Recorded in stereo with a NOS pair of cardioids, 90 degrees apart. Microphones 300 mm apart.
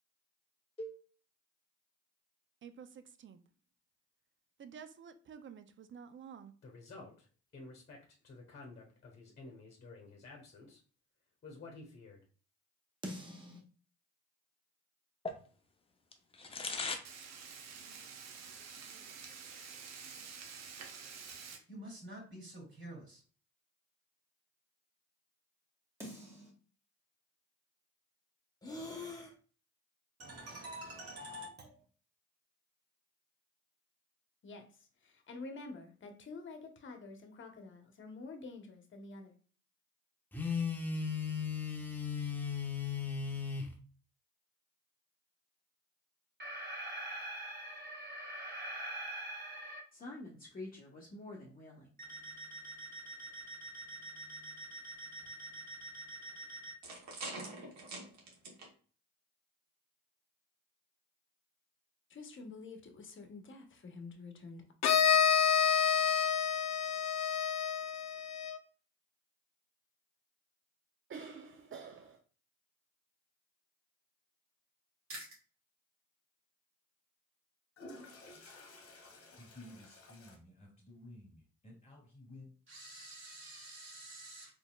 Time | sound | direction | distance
0.8 | a cowbell | 20° left | 1.5 m
2.6 | a woman speaking | 40° right | 0.5 m
6.6 | a man speaking | 35° left | 1.2 m
13.0 | a snare drum | 15° right | 0.8 m
15.2 | crumpling | 20° left | 0.6 m
17.1 | frying | 65° right | 0.7 m
21.7 | a man speaking | 40° right | 3 m
26.0 | a snare drum | 10° right | 1.8 m
28.6 | breathing | 15° left | 1.0 m
30.2 | a ringtone | 55° right | 1.6 m
31.6 | a clunk | 35° right | 0.8 m
34.4 | a woman speaking | 40° left | 1.1 m
40.3 | a phone buzzing | 5° left | 0.7 m
46.4 | an alarm | 35° right | 1.3 m
49.9 | a woman speaking | 30° left | 1.0 m
52.0 | an alarm clock | 30° right | 1.9 m
56.8 | a rattle | 65° right | 1.3 m
62.1 | a woman speaking | 45° left | 1.0 m
64.8 | a violin | 60° left | 0.6 m
71.1 | a cough | 45° right | 0.5 m
75.1 | chewing | 50° right | 1.7 m
77.8 | a toilet flushing | 50° left | 1.2 m
79.4 | a man speaking | 25° left | 2.5 m
82.7 | a camera shutter | 40° right | 2.5 m